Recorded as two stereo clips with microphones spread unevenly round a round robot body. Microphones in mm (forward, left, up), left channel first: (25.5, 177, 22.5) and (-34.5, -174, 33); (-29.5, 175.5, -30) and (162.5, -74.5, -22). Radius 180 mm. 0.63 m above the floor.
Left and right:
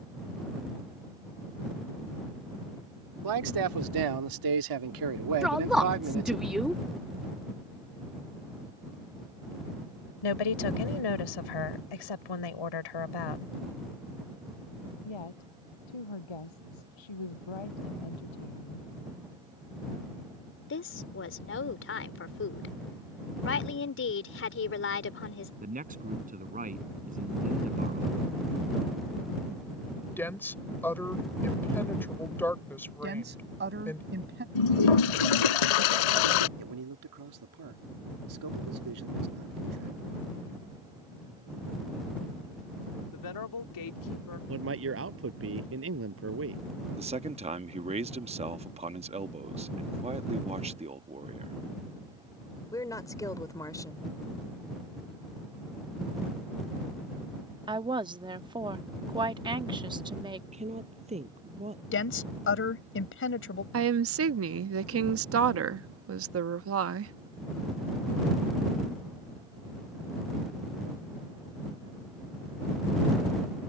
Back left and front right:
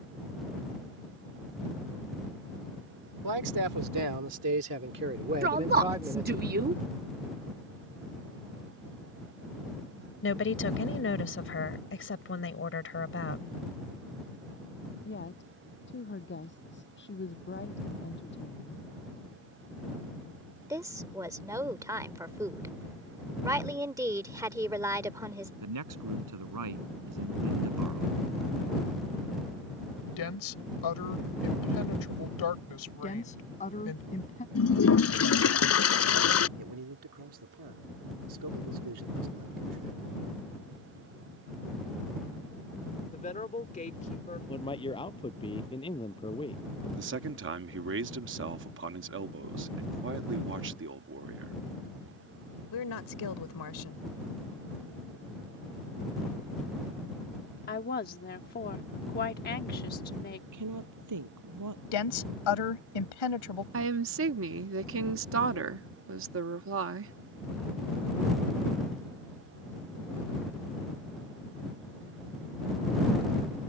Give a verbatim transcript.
Flagstaff was down, the stays having carried away. Draw lots, do you? Nobody took any notice of her, except when they ordered her about. Yet, to her guests, she was bright and entertaining. This was no time for food. Rightly indeed had he relied upon his... The next room to the right is an impenetrable. Dense, utter, impenetrable darkness reigned. Dense, utter, impenetrable. When he looked across the park, the scope of his vision was limited. The venerable gatekeeper... What might your output be in England per week? The second time he raised himself upon his elbows and quietly watched the old warrior. We're not skilled with Martian. I was, therefore, quite anxious to make... Cannot think what... Dense, utter, impenetrable... I am Signy, the king's daughter, was the reply.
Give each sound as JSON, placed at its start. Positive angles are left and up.
{"t": 3.2, "sound": "a man speaking", "azimuth_deg": -80}
{"t": 5.4, "sound": "a woman speaking", "azimuth_deg": -10}
{"t": 10.2, "sound": "a woman speaking", "azimuth_deg": 80}
{"t": 15.1, "sound": "a woman speaking", "azimuth_deg": 70}
{"t": 20.7, "sound": "a woman speaking", "azimuth_deg": 25}
{"t": 25.6, "sound": "a man speaking", "azimuth_deg": -30}
{"t": 30.2, "sound": "a woman speaking", "azimuth_deg": 165}
{"t": 33.0, "sound": "a woman speaking", "azimuth_deg": -160}
{"t": 34.5, "sound": "a toilet flushing", "azimuth_deg": 85}
{"t": 36.6, "sound": "a man speaking", "azimuth_deg": -75}
{"t": 43.1, "sound": "a woman speaking", "azimuth_deg": 65}
{"t": 44.5, "sound": "a man speaking", "azimuth_deg": -155}
{"t": 47.0, "sound": "a man speaking", "azimuth_deg": -35}
{"t": 52.7, "sound": "a woman speaking", "azimuth_deg": 160}
{"t": 57.7, "sound": "a woman speaking", "azimuth_deg": -175}
{"t": 60.5, "sound": "a woman speaking", "azimuth_deg": -25}
{"t": 61.9, "sound": "a woman speaking", "azimuth_deg": 135}
{"t": 63.7, "sound": "a woman speaking", "azimuth_deg": -75}